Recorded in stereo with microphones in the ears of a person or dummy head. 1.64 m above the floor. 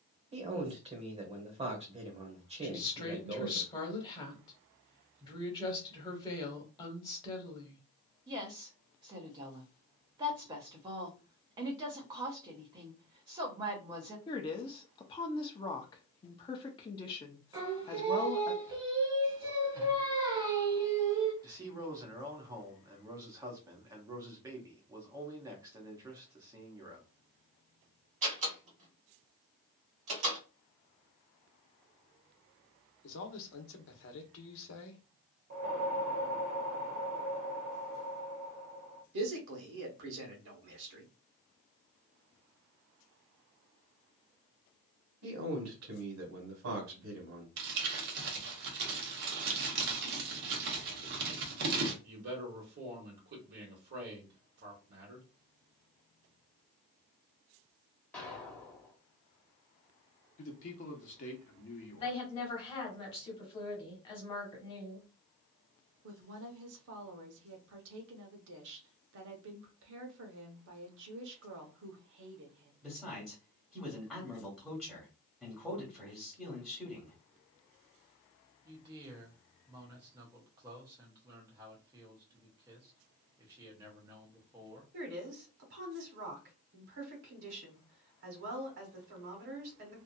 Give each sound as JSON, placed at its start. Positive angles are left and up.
{"t": 0.3, "sound": "a man speaking", "side_deg": -30, "distance_m": 0.9}
{"t": 2.6, "sound": "a woman speaking", "side_deg": 30, "distance_m": 1.0}
{"t": 8.3, "sound": "a woman speaking", "side_deg": -25, "distance_m": 0.8}
{"t": 14.3, "sound": "a woman speaking", "side_deg": 25, "distance_m": 0.6}
{"t": 17.5, "sound": "singing", "side_deg": -20, "distance_m": 1.0}
{"t": 21.4, "sound": "a man speaking", "side_deg": -20, "distance_m": 0.6}
{"t": 28.2, "sound": "a door slam", "side_deg": -40, "distance_m": 1.1}
{"t": 33.0, "sound": "a man speaking", "side_deg": 75, "distance_m": 0.8}
{"t": 35.5, "sound": "a whoosh", "side_deg": -45, "distance_m": 0.5}
{"t": 39.1, "sound": "a man speaking", "side_deg": -60, "distance_m": 1.0}
{"t": 45.2, "sound": "a man speaking", "side_deg": -85, "distance_m": 1.3}
{"t": 47.6, "sound": "crumpling", "side_deg": -55, "distance_m": 0.9}
{"t": 52.0, "sound": "a man speaking", "side_deg": -60, "distance_m": 1.0}
{"t": 58.1, "sound": "an explosion", "side_deg": 10, "distance_m": 1.0}
{"t": 60.4, "sound": "a man speaking", "side_deg": 45, "distance_m": 0.8}
{"t": 62.0, "sound": "a woman speaking", "side_deg": 30, "distance_m": 1.4}
{"t": 66.0, "sound": "a woman speaking", "side_deg": -70, "distance_m": 0.9}
{"t": 72.8, "sound": "a man speaking", "side_deg": 5, "distance_m": 1.0}
{"t": 78.7, "sound": "a man speaking", "side_deg": -20, "distance_m": 0.8}
{"t": 84.9, "sound": "a woman speaking", "side_deg": -60, "distance_m": 1.4}